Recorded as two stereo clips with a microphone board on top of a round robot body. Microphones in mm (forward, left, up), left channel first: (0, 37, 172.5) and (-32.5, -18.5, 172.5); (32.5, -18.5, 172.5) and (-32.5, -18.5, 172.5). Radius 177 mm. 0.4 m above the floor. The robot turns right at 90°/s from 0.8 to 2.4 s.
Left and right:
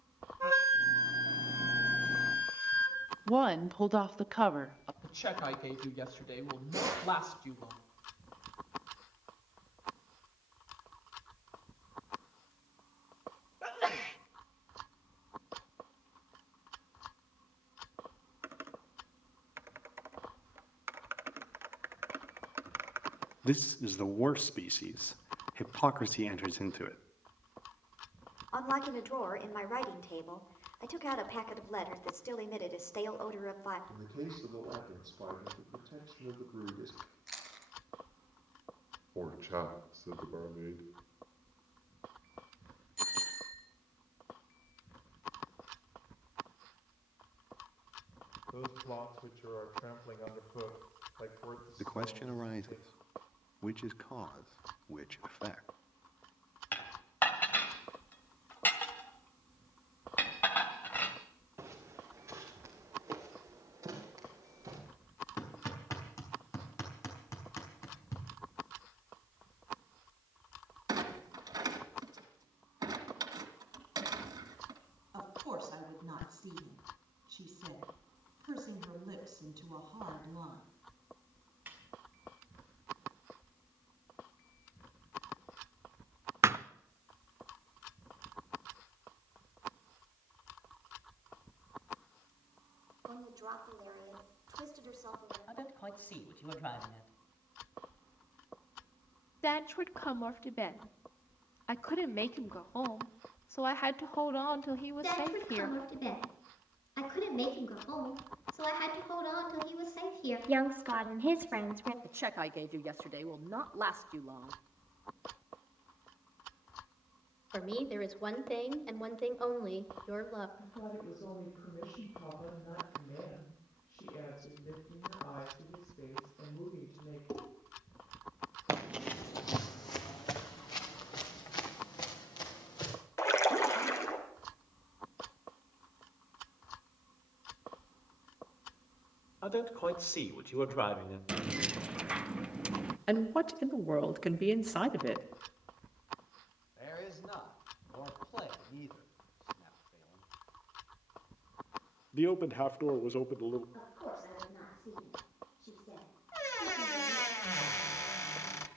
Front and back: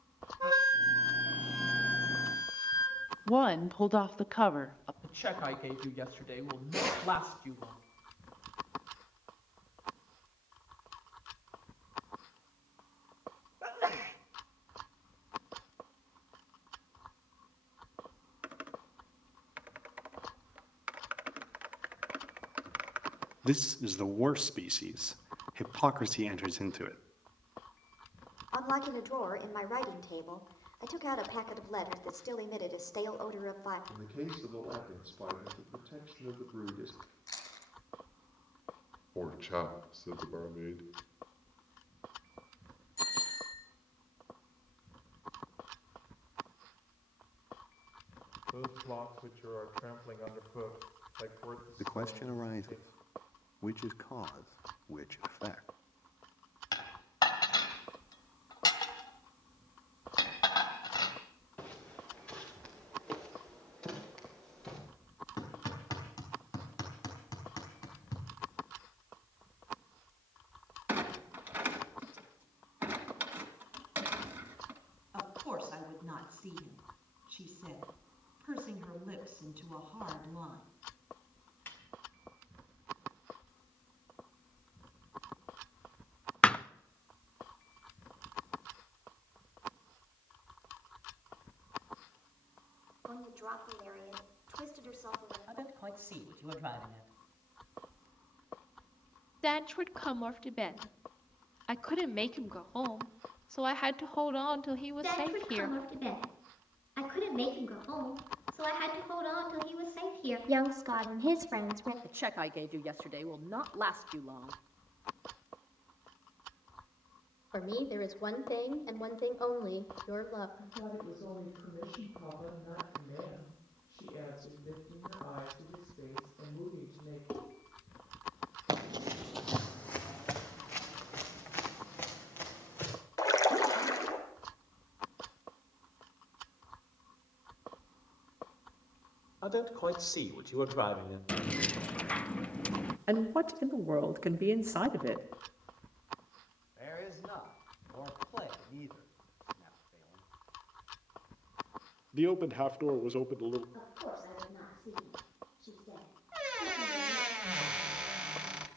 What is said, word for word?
One pulled off the cover. The check I gave you yesterday will not last you long. This is the worst species. Hypocrisy enters into it. Unlocking a drawer in my writing table, I took out a packet of letters that still emitted a stale odor of fire. In the case of the Latin spiders, the protection of the brood is... Poor chap, said the barmaid. Those plots which are trampling underfoot, like worth the question arises. Which is cause, which effect? Of course I would not see him, she said, pursing her lips into a hard line. Sonia dropped the lariat, twisted herself around. I don't quite see what you are driving at. Dad would come after Ben. I couldn't make him go home, so I had to hold on till he was Dad safe here. Dad would come after Ben. I couldn't make him go home, so I had to hold on till he was safe here. Young Scott and his friends were... The check I gave you yesterday will not last you long. For me, there is one thing, and one thing only, your love. I thought it was only permission, Papa, not command, she answered, lifting her eyes to his face and moving to make... I don't quite see what you are driving at. And what in the world can be inside of it? There is not, nor play neither, snapped Phelan. The opened half door was opened a little. Of course I would not see him, she said.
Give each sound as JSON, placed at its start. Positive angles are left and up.
{"t": 0.4, "sound": "a flute", "azimuth_deg": -160, "distance_m": 3.5}
{"t": 3.3, "sound": "a woman speaking", "azimuth_deg": -55, "distance_m": 0.8}
{"t": 5.0, "sound": "a woman speaking", "azimuth_deg": 60, "distance_m": 3.0}
{"t": 6.7, "sound": "tearing paper", "azimuth_deg": -85, "distance_m": 8.5}
{"t": 13.6, "sound": "a sneeze", "azimuth_deg": 140, "distance_m": 1.3}
{"t": 18.4, "sound": "typing on a keyboard", "azimuth_deg": -125, "distance_m": 1.3}
{"t": 23.4, "sound": "a man speaking", "azimuth_deg": 110, "distance_m": 1.2}
{"t": 28.5, "sound": "a woman speaking", "azimuth_deg": 15, "distance_m": 2.5}
{"t": 33.9, "sound": "a man speaking", "azimuth_deg": -110, "distance_m": 9.5}
{"t": 37.0, "sound": "chewing", "azimuth_deg": -30, "distance_m": 3.0}
{"t": 39.1, "sound": "a man speaking", "azimuth_deg": -85, "distance_m": 2.5}
{"t": 43.0, "sound": "a bicycle bell", "azimuth_deg": -40, "distance_m": 9.0}
{"t": 48.5, "sound": "a man speaking", "azimuth_deg": 60, "distance_m": 2.5}
{"t": 51.8, "sound": "a man speaking", "azimuth_deg": -10, "distance_m": 0.9}
{"t": 56.7, "sound": "dishes clattering", "azimuth_deg": 0, "distance_m": 1.9}
{"t": 61.6, "sound": "footsteps", "azimuth_deg": -65, "distance_m": 4.0}
{"t": 65.4, "sound": "hammering", "azimuth_deg": 20, "distance_m": 4.5}
{"t": 70.9, "sound": "a clunk", "azimuth_deg": -115, "distance_m": 2.0}
{"t": 75.1, "sound": "a woman speaking", "azimuth_deg": -110, "distance_m": 6.5}
{"t": 81.7, "sound": "a snare drum", "azimuth_deg": -60, "distance_m": 4.0}
{"t": 86.4, "sound": "a thud", "azimuth_deg": -75, "distance_m": 0.5}
{"t": 93.0, "sound": "a woman speaking", "azimuth_deg": -105, "distance_m": 4.5}
{"t": 95.5, "sound": "a man speaking", "azimuth_deg": 115, "distance_m": 2.5}
{"t": 99.4, "sound": "a woman speaking", "azimuth_deg": 75, "distance_m": 1.2}
{"t": 105.0, "sound": "a woman speaking", "azimuth_deg": 65, "distance_m": 7.0}
{"t": 110.5, "sound": "a woman speaking", "azimuth_deg": -165, "distance_m": 1.6}
{"t": 112.0, "sound": "a woman speaking", "azimuth_deg": -140, "distance_m": 1.1}
{"t": 117.5, "sound": "a woman speaking", "azimuth_deg": -25, "distance_m": 2.0}
{"t": 120.6, "sound": "a woman speaking", "azimuth_deg": 35, "distance_m": 7.5}
{"t": 127.3, "sound": "dishes clattering", "azimuth_deg": 70, "distance_m": 5.0}
{"t": 128.7, "sound": "running footsteps", "azimuth_deg": -155, "distance_m": 0.6}
{"t": 133.2, "sound": "a splash", "azimuth_deg": 25, "distance_m": 2.5}
{"t": 139.4, "sound": "a man speaking", "azimuth_deg": 10, "distance_m": 2.0}
{"t": 141.3, "sound": "keys jangling", "azimuth_deg": -60, "distance_m": 0.7}
{"t": 143.1, "sound": "a woman speaking", "azimuth_deg": 145, "distance_m": 1.2}
{"t": 146.8, "sound": "a man speaking", "azimuth_deg": 50, "distance_m": 3.5}
{"t": 152.1, "sound": "a man speaking", "azimuth_deg": 110, "distance_m": 1.2}
{"t": 153.7, "sound": "a woman speaking", "azimuth_deg": 25, "distance_m": 7.0}
{"t": 156.3, "sound": "a squeak", "azimuth_deg": 105, "distance_m": 1.3}